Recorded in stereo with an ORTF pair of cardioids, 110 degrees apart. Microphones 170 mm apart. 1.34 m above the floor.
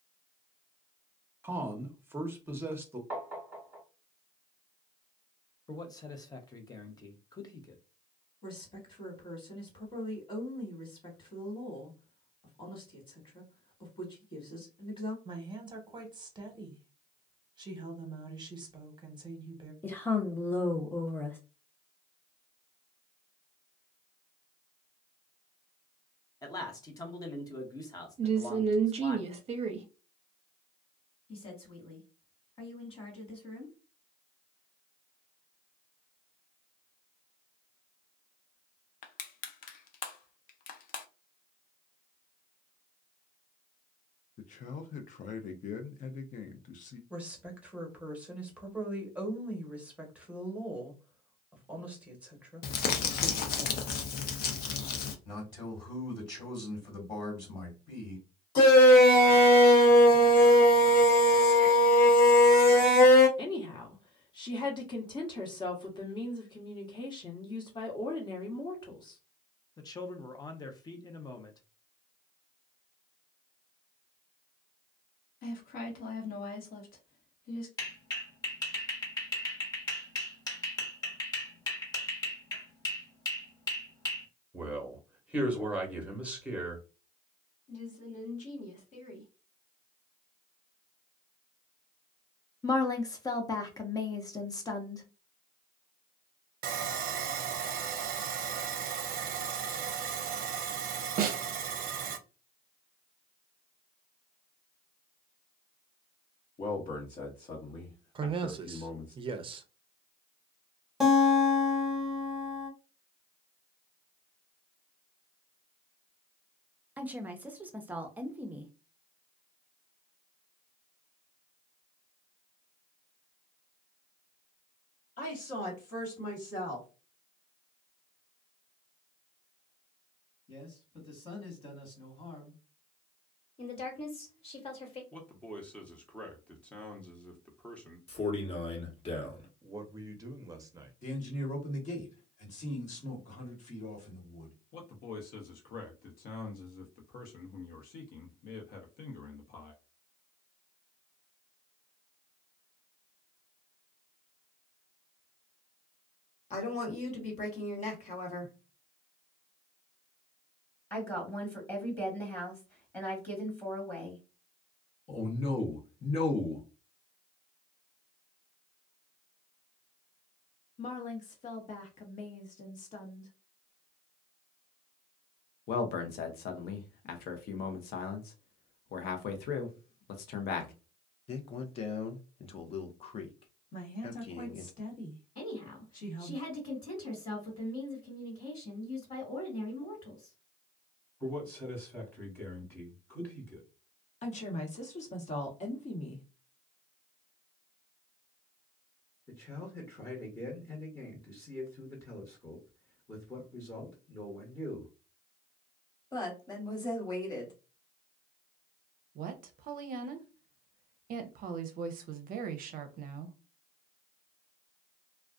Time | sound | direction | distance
1.4 | a man speaking | 15° right | 0.9 m
3.1 | tapping | 10° right | 1.1 m
5.7 | a man speaking | 25° left | 0.7 m
8.4 | a woman speaking | 30° left | 1.5 m
15.2 | a woman speaking | 25° right | 1.0 m
19.8 | a woman speaking | 10° left | 0.6 m
26.4 | a man speaking | 20° left | 1.0 m
28.2 | a woman speaking | 40° right | 0.7 m
31.3 | a woman speaking | 35° left | 1.6 m
39.0 | crushing | 55° left | 0.5 m
44.4 | a man speaking | 50° left | 0.5 m
47.1 | a woman speaking | 10° right | 1.1 m
52.6 | crumpling | 65° left | 0.6 m
55.2 | a man speaking | 35° left | 1.6 m
58.5 | a shout | 60° left | 1.1 m
63.4 | a woman speaking | 25° left | 1.1 m
69.8 | a man speaking | 25° left | 0.6 m
75.4 | a woman speaking | 60° left | 1.0 m
77.8 | a clap | 20° left | 1.2 m
84.5 | a man speaking | 10° right | 1.1 m
87.7 | a woman speaking | 45° left | 1.4 m
92.6 | a woman speaking | 20° left | 0.8 m
96.6 | sawing | 60° right | 0.5 m
101.2 | a snare drum | 60° right | 0.6 m
106.6 | a man speaking | 45° left | 1.0 m
108.2 | a man speaking | 30° right | 0.5 m
111.0 | a guitar | straight ahead | 1.2 m
117.0 | a woman speaking | 10° right | 0.6 m
125.2 | a woman speaking | 50° left | 1.4 m
130.5 | a man speaking | 35° left | 1.6 m
133.6 | a woman speaking | 35° left | 1.4 m
135.1 | a man speaking | 5° left | 0.9 m
138.1 | a man speaking | 35° left | 1.2 m
139.6 | a man speaking | 20° right | 0.7 m
141.0 | a man speaking | 45° left | 1.3 m
144.7 | a man speaking | 65° left | 0.8 m
156.5 | a woman speaking | 45° left | 1.4 m
160.9 | a woman speaking | 15° left | 1.2 m
165.1 | a man speaking | 35° left | 0.9 m
170.8 | a woman speaking | 45° left | 0.9 m
175.7 | a man speaking | 70° left | 0.6 m
181.3 | a man speaking | 35° left | 0.6 m
183.7 | a woman speaking | 55° left | 1.4 m
185.3 | a woman speaking | 30° left | 1.6 m
191.2 | a man speaking | 15° left | 1.4 m
194.2 | a woman speaking | 40° left | 1.2 m
199.3 | a man speaking | 15° left | 1.1 m
206.1 | a woman speaking | 25° left | 1.4 m
209.2 | a woman speaking | 60° right | 0.5 m